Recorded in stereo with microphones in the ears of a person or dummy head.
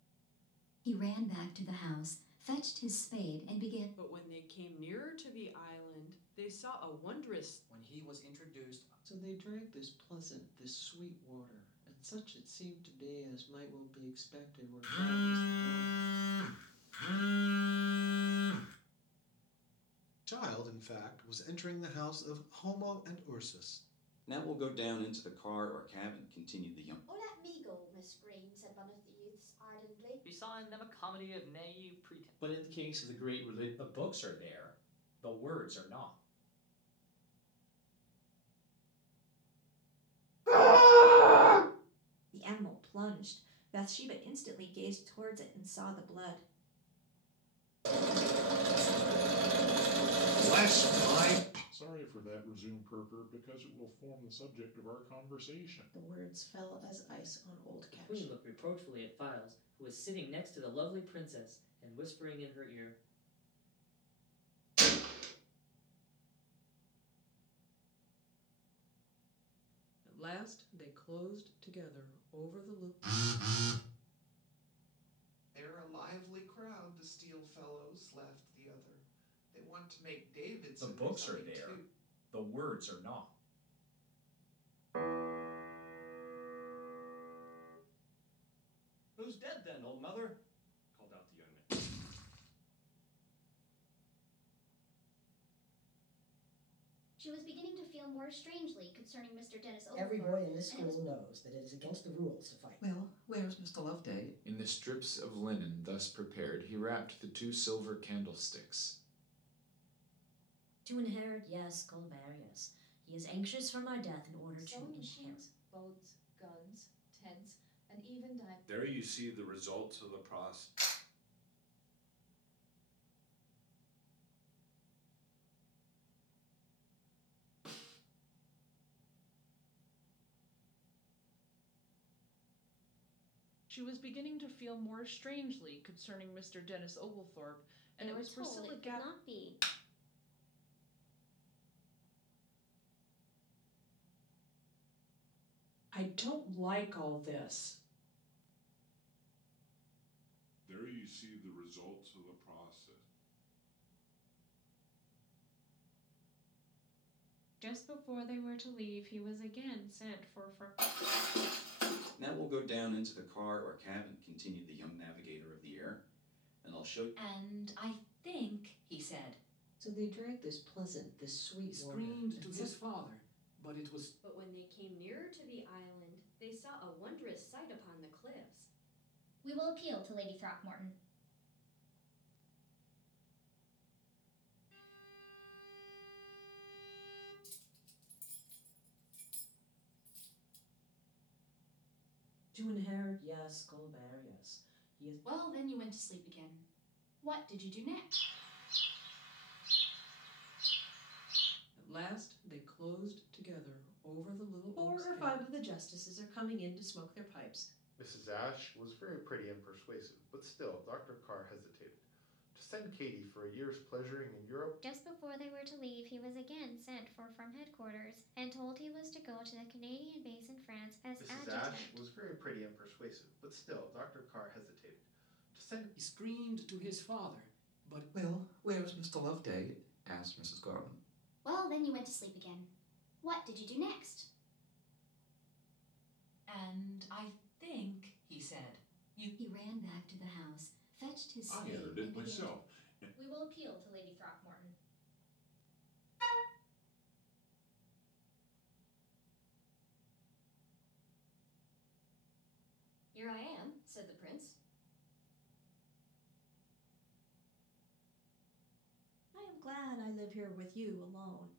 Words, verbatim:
He ran back to the house, fetched his spade, and began. But when they came nearer to the island, they saw a wondrous. When he was introduced. So they drank this pleasant, this sweet water, and such it seemed to be as might well be expected where God was the child, in fact, was entering the house of Homo and Ursus. Now we'll go down into the car or cabin, continued the young. Oh, let me go, Miss Green, said one of the youths ardently. Beside them a comedy of naive pretense. But in the case of the great religion, the books are there, the words are not. The animal plunged. Bathsheba instantly gazed towards it and saw the blood. Bless my... Sorry for that, resumed Perker, because it will form the subject of our conversation. The words fell as ice on old Ketch. The queen looked reproachfully at Files, who was sitting next to the lovely princess, and whispering in her ear. At last, they closed together over the loop. They're a lively crowd, the Steel Fellows, laughed the other. They want to make Davidson. The books are there. Too. The words are not. Who's dead then, old mother? Called out the young man. She was beginning to feel more strangely concerning Mister Dennis Oglethorpe. Every boy in this school was... knows that it is against the rules to fight. Well, where's Mister Loveday? In the strips of linen thus prepared, he wrapped the two silver candlesticks. To inherit, yes, Colbert, yes. He is anxious for my death in order Sewing to machines, inherit. Boats, guns, tents, and even dive. There you see the results of the process. She was beginning to feel more strangely concerning Mister Dennis Oglethorpe, and they it was Priscilla Gabb. It could not be. I don't like all this. There you see the results of the process. Just before they were to leave, he was again sent for... for... Now we'll go down into the car or cabin, continued the young navigator of the air, and I'll show you... And I think, he said. So they drank this pleasant, this sweet water. He screamed to his father. But it was... But when they came nearer to the island, they saw a wondrous sight upon the cliffs. We will appeal to Lady Throckmorton. To inherit, yes, Colbert, yes. He is... Well, then you went to sleep again. What did you do next? At last, they closed together over the little Four or five head. Of the justices are coming in to smoke their pipes. Missus Ashe was very pretty and persuasive, but still, Doctor Carr hesitated. To send Katie for a year's pleasuring in Europe... Just before they were to leave, he was again sent for from headquarters, and told he was to go to the Canadian base in France as Missus adjutant. Ashe was very pretty and persuasive, but still, Doctor Carr hesitated. To send... He screamed to his father, but... Well, where's Mister Loveday? Asked Missus Garland. Well, then you went to sleep again. What did you do next? And I think, he said, you... He ran back to the house, fetched his spade... I entered it myself. We will appeal to Lady Throckmorton. Here I am, said the prince. I am glad I live here with you alone.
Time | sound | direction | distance
0.8 | a woman speaking | 70° left (ahead or behind) | 0.7 m
4.0 | a woman speaking | 70° left (ahead or behind) | 0.6 m
7.7 | a man speaking | 30° left (ahead or behind) | 1.4 m
9.1 | a woman speaking | 5° left (ahead or behind) | 1.1 m
14.8 | a phone buzzing | 85° left | 0.6 m
20.3 | a man speaking | 55° left (ahead or behind) | 0.6 m
24.3 | a man speaking | 20° left (ahead or behind) | 0.6 m
27.1 | a woman speaking | 10° left (ahead or behind) | 2 m
30.2 | a man speaking | 10° left (ahead or behind) | 0.5 m
32.4 | a man speaking | 30° left (ahead or behind) | 0.7 m
33.8 | a man speaking | 25° left (ahead or behind) | 0.9 m
40.5 | a scream | 20° left (ahead or behind) | 1.6 m
42.3 | a woman speaking | 30° right (ahead or behind) | 0.5 m
47.9 | a drill | 70° right (ahead or behind) | 0.9 m
50.4 | a man speaking | 45° right (ahead or behind) | 0.6 m
51.7 | a man speaking | 35° left (ahead or behind) | 1.2 m
55.9 | a woman speaking | 25° left (ahead or behind) | 2 m
57.9 | a man speaking | 5° right (ahead or behind) | 1.8 m
64.8 | a gunshot | 55° right (ahead or behind) | 1.0 m
70.0 | a woman speaking | 5° left (ahead or behind) | 0.5 m
73.0 | a phone buzzing | 65° right (ahead or behind) | 0.7 m
75.5 | a woman speaking | 15° left (ahead or behind) | 2.5 m
80.8 | a man speaking | 40° right (ahead or behind) | 0.8 m
84.9 | a piano | 75° right (ahead or behind) | 0.7 m
89.2 | a man speaking | 15° left (ahead or behind) | 1.2 m
91.7 | a pop | 10° left (ahead or behind) | 0.5 m
97.2 | a woman speaking | 5° right (ahead or behind) | 1.4 m
100.0 | a man speaking | 60° right (ahead or behind) | 0.9 m
102.8 | a man speaking | 80° left | 0.7 m
104.5 | a man speaking | 15° right (ahead or behind) | 0.6 m
110.9 | a woman speaking | 70° right (ahead or behind) | 0.9 m
114.6 | a woman speaking | centre (ahead or behind) | 2 m
118.7 | a man speaking | 60° right (ahead or behind) | 0.8 m
120.8 | a camera shutter | 35° left (ahead or behind) | 0.9 m
127.7 | a snare drum | centre (ahead or behind) | 0.8 m
133.7 | a woman speaking | 5° left (ahead or behind) | 0.5 m
138.0 | a woman speaking | 30° left (ahead or behind) | 0.6 m
139.6 | a clap | 65° left (ahead or behind) | 0.8 m
145.9 | a woman speaking | 5° right (ahead or behind) | 2 m
150.7 | a man speaking | 30° right (ahead or behind) | 1.5 m
157.6 | a woman speaking | 5° left (ahead or behind) | 0.9 m
160.8 | dishes clattering | 20° left (ahead or behind) | 1.9 m
162.2 | a man speaking | 15° right (ahead or behind) | 1.2 m
167.2 | a woman speaking | centre (ahead or behind) | 2 m
169.8 | a woman speaking | 5° right (ahead or behind) | 1.4 m
171.7 | a man speaking | 20° left (ahead or behind) | 1.1 m
174.2 | a woman speaking | 20° left (ahead or behind) | 1.5 m
179.4 | a woman speaking | 35° right (ahead or behind) | 1.4 m
184.7 | a violin | 5° left (ahead or behind) | 1.5 m
187.4 | keys jangling | 35° left (ahead or behind) | 1.2 m
192.5 | a woman speaking | 15° right (ahead or behind) | 1.0 m
195.2 | a woman speaking | 5° left (ahead or behind) | 2.0 m
198.1 | a bird | 10° right (ahead or behind) | 1.5 m
201.8 | a woman speaking | centre (ahead or behind) | 1.4 m
204.8 | a woman speaking | centre (ahead or behind) | 1.1 m
208.0 | a man speaking | 20° left (ahead or behind) | 0.7 m
214.8 | a woman speaking | 5° right (ahead or behind) | 0.7 m
221.2 | a man speaking | 15° right (ahead or behind) | 2 m
226.0 | a man speaking | 45° right (ahead or behind) | 0.8 m
228.1 | a man speaking | 70° right (ahead or behind) | 0.9 m
231.4 | a woman speaking | 20° left (ahead or behind) | 1.2 m
236.5 | a woman speaking | 15° left (ahead or behind) | 2 m
239.4 | a woman speaking | 10° right (ahead or behind) | 2.5 m
241.5 | a man speaking | 35° left (ahead or behind) | 0.6 m
243.2 | a woman speaking | 15° right (ahead or behind) | 1.8 m
246.2 | a flute | 10° left (ahead or behind) | 1.7 m
253.1 | a woman speaking | 15° left (ahead or behind) | 0.8 m
259.3 | a woman speaking | 45° right (ahead or behind) | 0.5 m